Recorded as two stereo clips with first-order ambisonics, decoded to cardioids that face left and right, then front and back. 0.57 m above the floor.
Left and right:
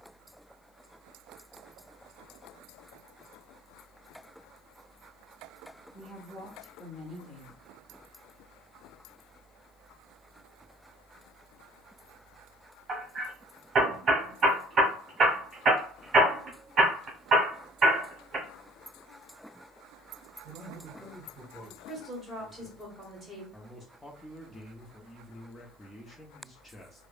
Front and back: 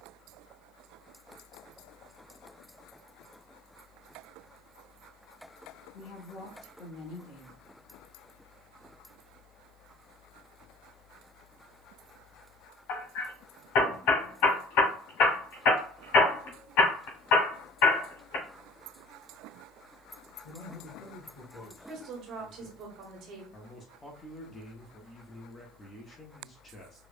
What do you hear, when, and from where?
5.9 s a woman speaking: 20° left, 2 m
12.9 s hammering: 25° right, 2 m
20.4 s a man speaking: 25° right, 2.5 m
21.9 s a woman speaking: 170° right, 1.4 m
23.5 s a man speaking: 30° left, 0.7 m